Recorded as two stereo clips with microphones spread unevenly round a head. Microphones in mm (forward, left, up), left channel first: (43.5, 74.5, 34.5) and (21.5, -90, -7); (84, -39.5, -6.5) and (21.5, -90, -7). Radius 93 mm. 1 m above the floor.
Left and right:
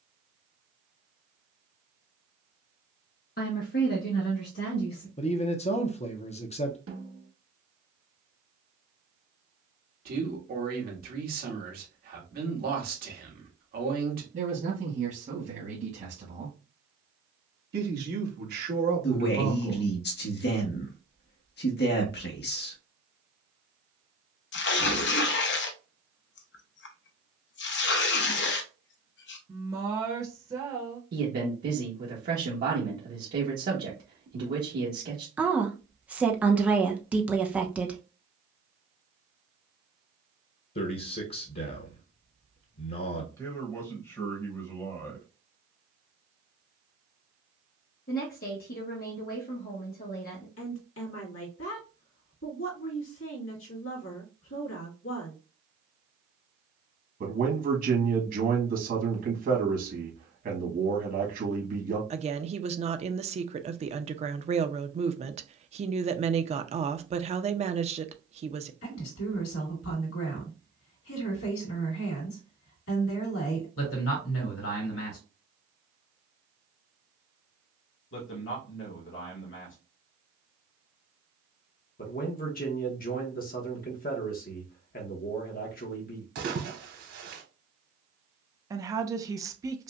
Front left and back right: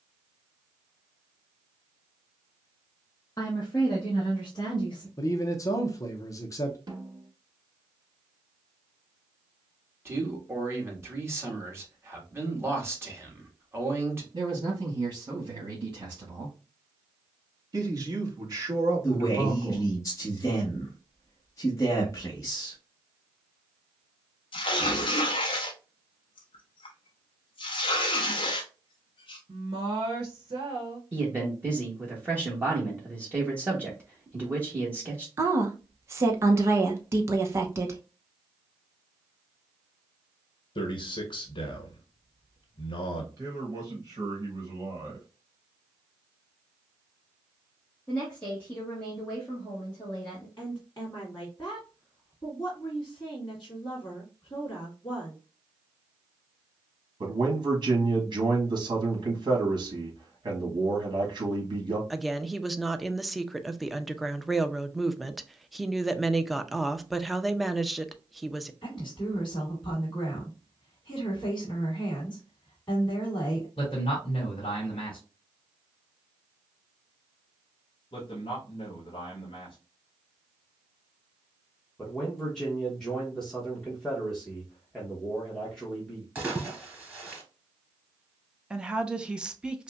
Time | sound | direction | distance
3.4 | a woman speaking | 80° left | 0.8 m
5.2 | a man speaking | 35° left | 0.7 m
6.9 | a snare drum | 115° right | 2.5 m
10.1 | a man speaking | 85° right | 1.9 m
14.3 | a man speaking | 130° right | 1.5 m
17.7 | a man speaking | 100° right | 1.6 m
19.0 | a man speaking | 90° left | 1.1 m
24.5 | tearing paper | 75° left | 0.6 m
29.5 | a woman speaking | 155° right | 0.9 m
31.1 | a man speaking | 80° right | 1.3 m
35.4 | a woman speaking | 150° right | 0.7 m
40.8 | a man speaking | 45° left | 1.0 m
43.4 | a man speaking | 165° left | 1.1 m
48.1 | a woman speaking | 115° left | 1.0 m
50.6 | a woman speaking | 110° left | 2 m
57.2 | a man speaking | 125° right | 1.6 m
62.1 | a woman speaking | 50° right | 0.7 m
68.8 | a woman speaking | 110° left | 2.5 m
73.8 | a man speaking | 95° left | 2.5 m
78.1 | a man speaking | 75° left | 1.5 m
82.0 | a man speaking | 125° left | 1.0 m
86.3 | a splash | 80° right | 2.5 m
88.7 | a woman speaking | 70° right | 0.7 m